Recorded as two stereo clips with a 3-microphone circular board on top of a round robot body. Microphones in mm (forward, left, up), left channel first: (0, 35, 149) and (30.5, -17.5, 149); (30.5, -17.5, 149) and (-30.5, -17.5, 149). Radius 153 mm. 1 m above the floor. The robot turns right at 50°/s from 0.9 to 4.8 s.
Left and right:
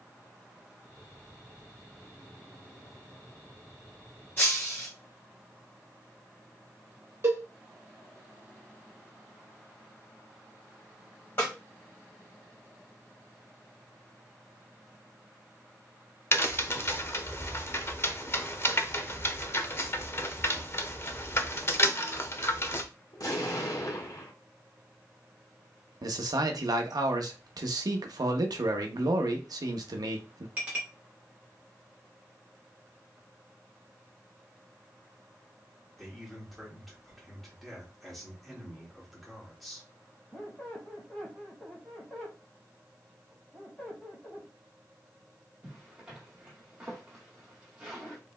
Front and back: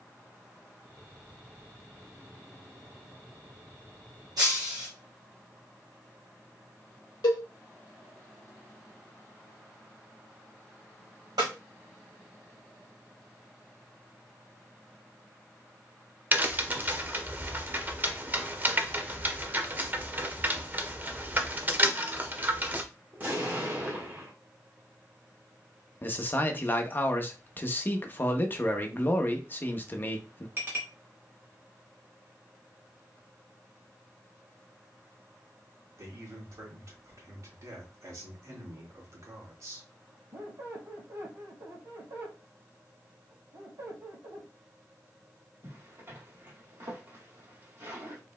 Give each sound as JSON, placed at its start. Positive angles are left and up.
{"t": 4.4, "sound": "breaking glass", "azimuth_deg": 175, "distance_m": 1.1}
{"t": 7.2, "sound": "a cowbell", "azimuth_deg": -15, "distance_m": 1.0}
{"t": 11.4, "sound": "a snare drum", "azimuth_deg": 175, "distance_m": 1.3}
{"t": 16.3, "sound": "a crack", "azimuth_deg": 135, "distance_m": 1.0}
{"t": 23.1, "sound": "an explosion", "azimuth_deg": 120, "distance_m": 1.6}
{"t": 26.0, "sound": "a man speaking", "azimuth_deg": -55, "distance_m": 0.8}
{"t": 30.6, "sound": "a clink", "azimuth_deg": -125, "distance_m": 2.0}
{"t": 36.0, "sound": "a man speaking", "azimuth_deg": -150, "distance_m": 1.9}
{"t": 40.3, "sound": "a squeak", "azimuth_deg": -160, "distance_m": 1.8}
{"t": 45.6, "sound": "a zipper", "azimuth_deg": -130, "distance_m": 2.0}